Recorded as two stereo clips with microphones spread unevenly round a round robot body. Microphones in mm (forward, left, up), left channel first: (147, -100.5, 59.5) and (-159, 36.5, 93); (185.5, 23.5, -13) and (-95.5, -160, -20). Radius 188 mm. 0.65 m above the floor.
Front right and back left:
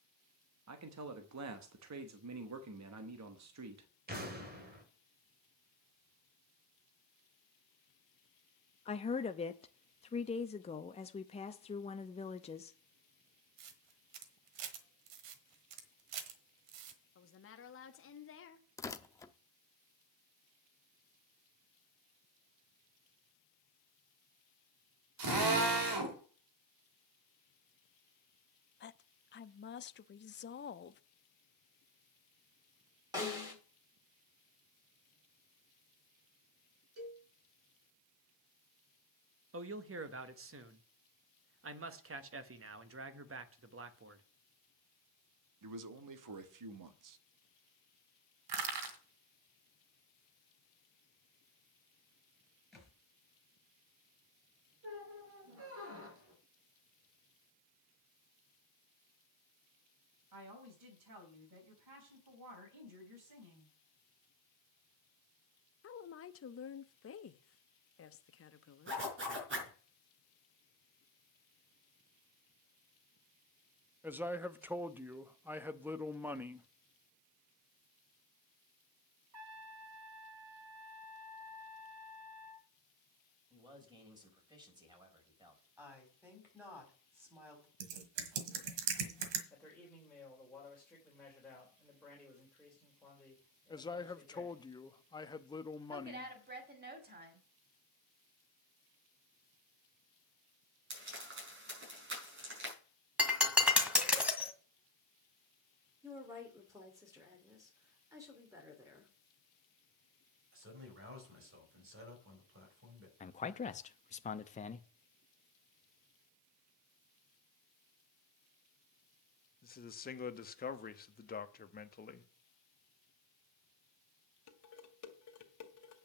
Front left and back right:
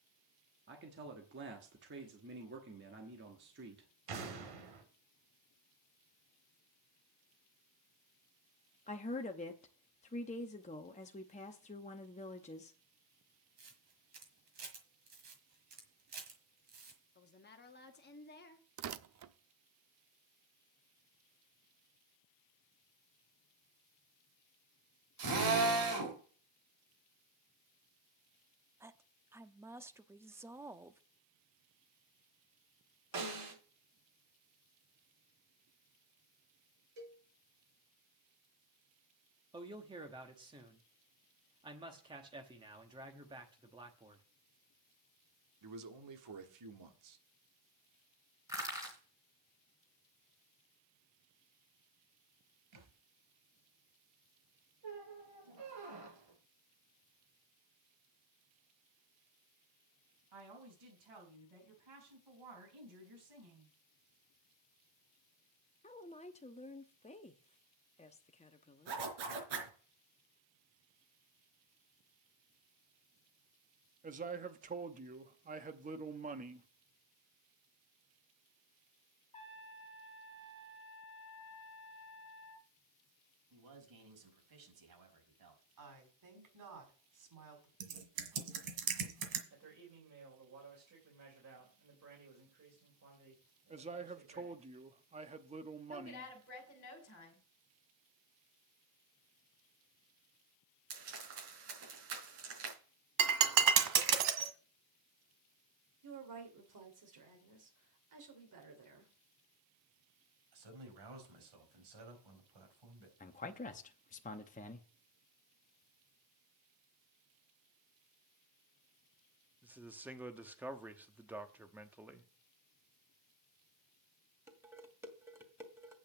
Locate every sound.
0.7 s a man speaking: 170° left, 1.1 m
4.1 s an explosion: 140° right, 2.5 m
8.9 s a woman speaking: 5° right, 0.7 m
13.6 s a camera shutter: 145° left, 1.5 m
17.1 s a woman speaking: 15° right, 1.2 m
18.8 s tearing paper: 105° right, 0.8 m
25.2 s a drill: 175° left, 3.5 m
28.8 s a woman speaking: 65° right, 0.7 m
33.1 s a snare drum: 125° right, 6 m
37.0 s a cowbell: 155° right, 4.5 m
39.5 s a man speaking: 150° left, 1.1 m
45.6 s a man speaking: straight behind, 1.3 m
48.5 s crushing: 130° left, 2.5 m
52.7 s a thud: 115° right, 5 m
54.8 s a squeak: 155° right, 3 m
60.3 s a woman speaking: 175° right, 4 m
65.8 s a woman speaking: 30° right, 1.0 m
68.9 s a zipper: 145° right, 5 m
74.0 s a man speaking: 115° right, 0.9 m
79.3 s a trumpet: 105° left, 2 m
83.5 s a man speaking: 125° right, 5 m
85.8 s a woman speaking: 120° right, 5 m
87.8 s typing on a keyboard: 170° left, 1.6 m
89.5 s a man speaking: 110° right, 3.5 m
93.7 s a man speaking: 90° right, 0.9 m
95.9 s a woman speaking: 90° left, 2.5 m
100.9 s frying: 150° right, 5.5 m
103.2 s breaking glass: 120° right, 1.7 m
106.0 s a woman speaking: 120° right, 3 m
110.5 s a man speaking: 150° right, 4.5 m
113.2 s a man speaking: 5° right, 0.7 m
119.6 s a man speaking: 65° right, 1.1 m
124.5 s dishes clattering: 65° right, 2 m